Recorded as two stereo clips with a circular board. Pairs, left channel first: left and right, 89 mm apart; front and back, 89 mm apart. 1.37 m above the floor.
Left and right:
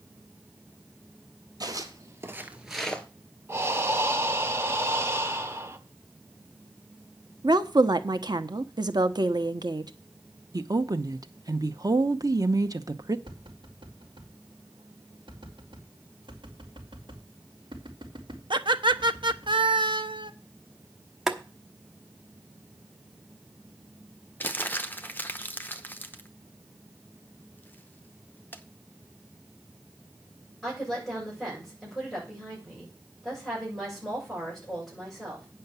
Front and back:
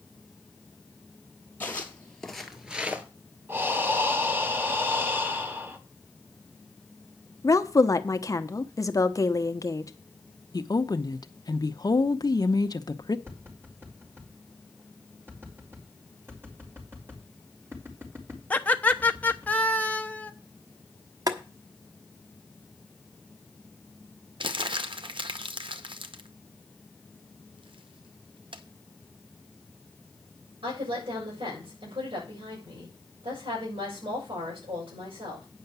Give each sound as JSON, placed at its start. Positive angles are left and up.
{"t": 1.6, "sound": "footsteps", "azimuth_deg": -70, "distance_m": 2.0}
{"t": 3.5, "sound": "breathing", "azimuth_deg": -130, "distance_m": 1.2}
{"t": 7.4, "sound": "a woman speaking", "azimuth_deg": -50, "distance_m": 1.0}
{"t": 10.5, "sound": "a woman speaking", "azimuth_deg": -45, "distance_m": 0.9}
{"t": 13.3, "sound": "tapping", "azimuth_deg": -120, "distance_m": 4.5}
{"t": 18.5, "sound": "laughter", "azimuth_deg": -70, "distance_m": 1.0}
{"t": 21.3, "sound": "boiling", "azimuth_deg": -175, "distance_m": 1.1}
{"t": 24.4, "sound": "crumpling", "azimuth_deg": 160, "distance_m": 0.9}
{"t": 30.6, "sound": "a woman speaking", "azimuth_deg": 180, "distance_m": 7.5}